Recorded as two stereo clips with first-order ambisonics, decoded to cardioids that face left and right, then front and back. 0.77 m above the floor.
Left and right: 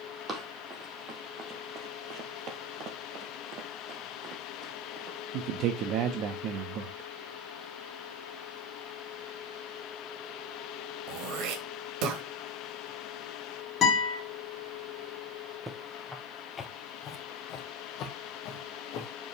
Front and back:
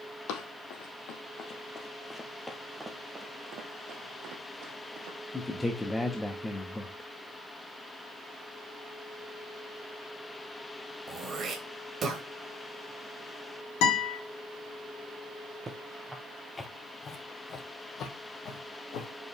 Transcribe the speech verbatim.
You can take your badge back now, Book.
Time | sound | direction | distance
0.3 | running footsteps | 20° right | 1.6 m
5.3 | a man speaking | 80° right | 0.6 m
11.1 | throat clearing | 115° right | 1.3 m
13.8 | a guitar | 25° left | 1.9 m
15.7 | footsteps | 150° right | 0.7 m